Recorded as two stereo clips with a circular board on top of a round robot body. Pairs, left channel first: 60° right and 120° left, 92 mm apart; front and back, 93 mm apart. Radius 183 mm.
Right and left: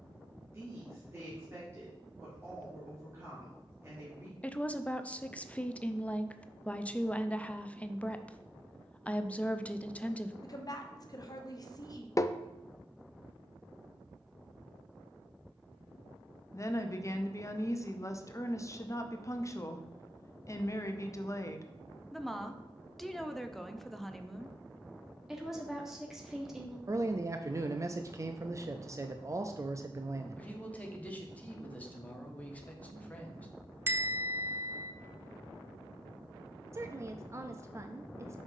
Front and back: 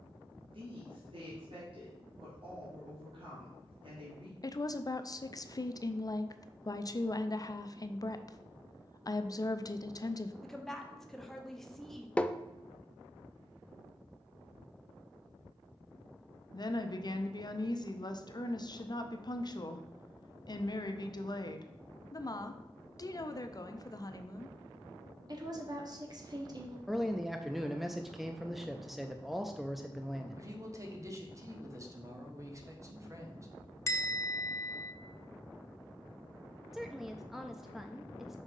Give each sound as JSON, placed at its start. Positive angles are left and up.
{"t": 0.5, "sound": "a woman speaking", "azimuth_deg": 180, "distance_m": 2.0}
{"t": 4.4, "sound": "a woman speaking", "azimuth_deg": 10, "distance_m": 0.6}
{"t": 10.4, "sound": "a woman speaking", "azimuth_deg": -85, "distance_m": 1.2}
{"t": 12.2, "sound": "tapping", "azimuth_deg": -70, "distance_m": 0.6}
{"t": 16.5, "sound": "a woman speaking", "azimuth_deg": -15, "distance_m": 0.9}
{"t": 22.1, "sound": "a woman speaking", "azimuth_deg": 30, "distance_m": 0.7}
{"t": 25.3, "sound": "a woman speaking", "azimuth_deg": -155, "distance_m": 1.6}
{"t": 26.9, "sound": "a man speaking", "azimuth_deg": 90, "distance_m": 0.6}
{"t": 30.4, "sound": "a man speaking", "azimuth_deg": -130, "distance_m": 1.4}
{"t": 33.9, "sound": "a bell", "azimuth_deg": 55, "distance_m": 0.6}
{"t": 36.7, "sound": "a woman speaking", "azimuth_deg": 95, "distance_m": 0.6}